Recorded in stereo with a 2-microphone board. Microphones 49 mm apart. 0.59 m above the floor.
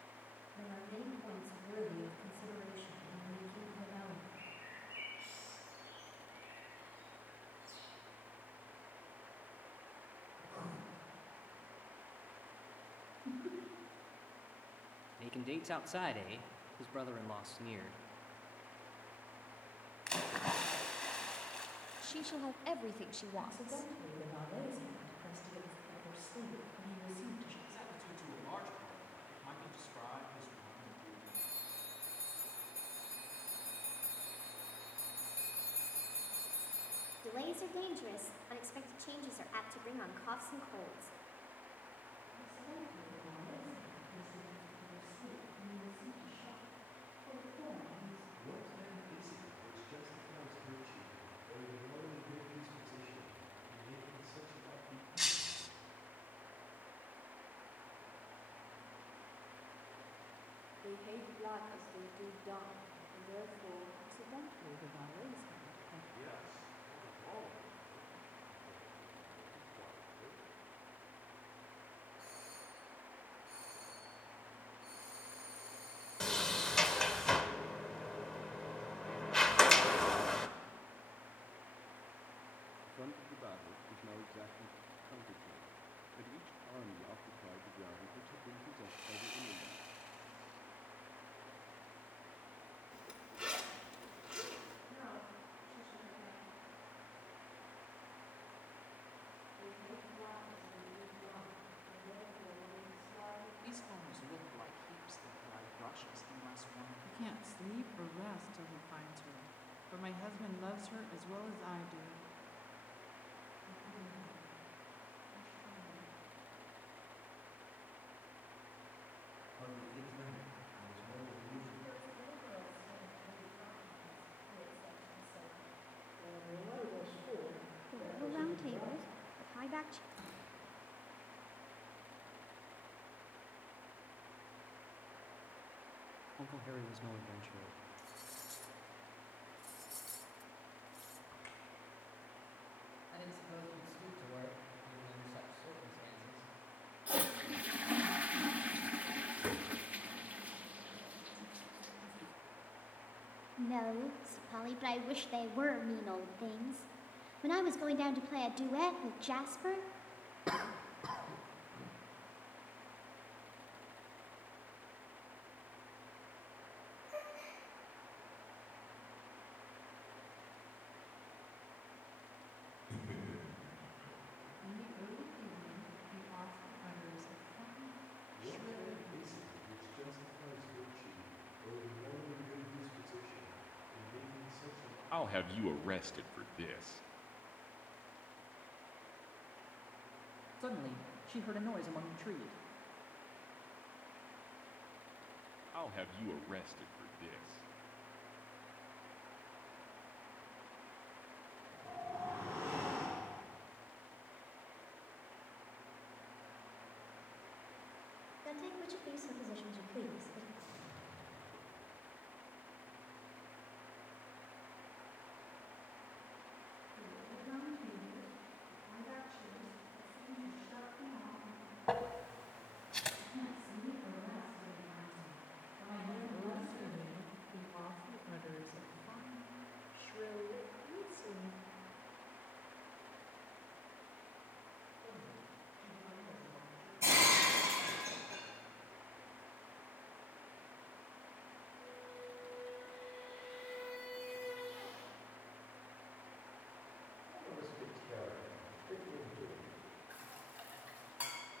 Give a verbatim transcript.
There are many points worthy of consideration in making a vow. Making dates outside, eh? His brother-in-law sneered. She shall have everything she wants. Accidentally, the valet's hand pressed against the other's sleeve when he received a shot. That was due to a large part. It might be described as one of the... Delays are dangerous. Unexpected changes are apt to bring on coughs and colds. Accidentally, the valet's hand pressed against the other's sleeve when he received a shot. For the poor reason. What then is it which justifies virtue? Or the morally good disposition in making such a happy peace? They hate blood as they do dung, and therefore accidentally the valet's hand. Yes, all of them. The front of the battle was now exactly counterclaim, but each army occupied the ground which had been possessed by the enemy. No, she should have been. They hate blood as they do dung, and therefore they slide. These farmers look like heaps that dry brushes unless one. He can't sleep or rest till he finds her, for my husband loves her as well as I do. Little round tables with high back chairs. Uncle Harry was no adventurer. I didn't suppose you'd stoop to work, even under such circumstances. No, Sir Polly, but I wish they were mean old things. When I was going down to play a duet with Jasper... I'll have you arrested for this. Suddenly, she heard a noise among the trees. I'll have you arrested for this. Now take which of these suppositions you please.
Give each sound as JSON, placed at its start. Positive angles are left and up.
{"t": 0.6, "sound": "a woman speaking", "side_deg": 45, "distance_m": 3.5}
{"t": 4.3, "sound": "a bird", "side_deg": -60, "distance_m": 7.0}
{"t": 10.4, "sound": "writing", "side_deg": -45, "distance_m": 2.5}
{"t": 13.2, "sound": "laughter", "side_deg": -65, "distance_m": 1.8}
{"t": 15.2, "sound": "a man speaking", "side_deg": -5, "distance_m": 0.6}
{"t": 20.1, "sound": "a splash", "side_deg": 20, "distance_m": 1.2}
{"t": 22.0, "sound": "a woman speaking", "side_deg": 15, "distance_m": 0.6}
{"t": 23.4, "sound": "a woman speaking", "side_deg": 40, "distance_m": 3.5}
{"t": 27.6, "sound": "a man speaking", "side_deg": 30, "distance_m": 3.5}
{"t": 31.3, "sound": "a bell", "side_deg": -65, "distance_m": 3.5}
{"t": 37.2, "sound": "a woman speaking", "side_deg": 50, "distance_m": 1.3}
{"t": 42.3, "sound": "a woman speaking", "side_deg": 5, "distance_m": 5.5}
{"t": 48.4, "sound": "a man speaking", "side_deg": -25, "distance_m": 7.5}
{"t": 55.2, "sound": "breaking glass", "side_deg": -10, "distance_m": 0.8}
{"t": 60.8, "sound": "a woman speaking", "side_deg": -50, "distance_m": 1.7}
{"t": 64.0, "sound": "a woman speaking", "side_deg": -45, "distance_m": 1.1}
{"t": 66.1, "sound": "a man speaking", "side_deg": 55, "distance_m": 2.0}
{"t": 72.2, "sound": "a doorbell", "side_deg": -20, "distance_m": 7.0}
{"t": 76.2, "sound": "a sliding door", "side_deg": 15, "distance_m": 0.8}
{"t": 82.9, "sound": "a man speaking", "side_deg": -30, "distance_m": 0.7}
{"t": 88.8, "sound": "sawing", "side_deg": -20, "distance_m": 1.9}
{"t": 92.9, "sound": "a zipper", "side_deg": -20, "distance_m": 1.7}
{"t": 94.9, "sound": "a woman speaking", "side_deg": -10, "distance_m": 5.5}
{"t": 99.6, "sound": "a woman speaking", "side_deg": 75, "distance_m": 4.5}
{"t": 103.6, "sound": "a woman speaking", "side_deg": 20, "distance_m": 1.6}
{"t": 107.0, "sound": "a woman speaking", "side_deg": 5, "distance_m": 0.8}
{"t": 113.6, "sound": "a woman speaking", "side_deg": 25, "distance_m": 8.5}
{"t": 119.6, "sound": "a man speaking", "side_deg": 20, "distance_m": 3.5}
{"t": 121.8, "sound": "a woman speaking", "side_deg": 35, "distance_m": 4.0}
{"t": 126.2, "sound": "a man speaking", "side_deg": -20, "distance_m": 2.0}
{"t": 127.9, "sound": "a woman speaking", "side_deg": -15, "distance_m": 0.6}
{"t": 130.1, "sound": "tearing paper", "side_deg": -45, "distance_m": 4.0}
{"t": 136.4, "sound": "a man speaking", "side_deg": 5, "distance_m": 0.7}
{"t": 138.0, "sound": "cutlery clinking", "side_deg": 0, "distance_m": 0.8}
{"t": 141.3, "sound": "a crack", "side_deg": 55, "distance_m": 2.5}
{"t": 143.1, "sound": "a man speaking", "side_deg": 65, "distance_m": 3.5}
{"t": 147.1, "sound": "a toilet flushing", "side_deg": -30, "distance_m": 0.5}
{"t": 153.6, "sound": "a woman speaking", "side_deg": -20, "distance_m": 0.9}
{"t": 160.5, "sound": "a cough", "side_deg": -20, "distance_m": 1.2}
{"t": 167.1, "sound": "a gasp", "side_deg": -15, "distance_m": 6.5}
{"t": 172.9, "sound": "laughter", "side_deg": 40, "distance_m": 5.0}
{"t": 174.6, "sound": "a woman speaking", "side_deg": 0, "distance_m": 3.5}
{"t": 178.3, "sound": "a man speaking", "side_deg": 80, "distance_m": 8.5}
{"t": 185.1, "sound": "a man speaking", "side_deg": 20, "distance_m": 0.6}
{"t": 190.6, "sound": "a man speaking", "side_deg": 15, "distance_m": 0.9}
{"t": 195.7, "sound": "a man speaking", "side_deg": -25, "distance_m": 0.6}
{"t": 201.7, "sound": "a whoosh", "side_deg": -55, "distance_m": 7.5}
{"t": 208.4, "sound": "a woman speaking", "side_deg": 15, "distance_m": 2.5}
{"t": 210.6, "sound": "an explosion", "side_deg": 85, "distance_m": 6.0}
{"t": 217.0, "sound": "a woman speaking", "side_deg": 10, "distance_m": 5.0}
{"t": 221.9, "sound": "crumpling", "side_deg": 10, "distance_m": 1.3}
{"t": 223.2, "sound": "a woman speaking", "side_deg": -70, "distance_m": 4.0}
{"t": 226.0, "sound": "a woman speaking", "side_deg": 45, "distance_m": 1.9}
{"t": 230.5, "sound": "a cowbell", "side_deg": -15, "distance_m": 6.5}
{"t": 235.0, "sound": "a man speaking", "side_deg": -30, "distance_m": 7.5}
{"t": 237.0, "sound": "breaking glass", "side_deg": -65, "distance_m": 5.5}
{"t": 241.8, "sound": "a squeak", "side_deg": 5, "distance_m": 9.5}
{"t": 247.3, "sound": "a man speaking", "side_deg": 10, "distance_m": 9.0}
{"t": 250.1, "sound": "dishes clattering", "side_deg": -35, "distance_m": 2.5}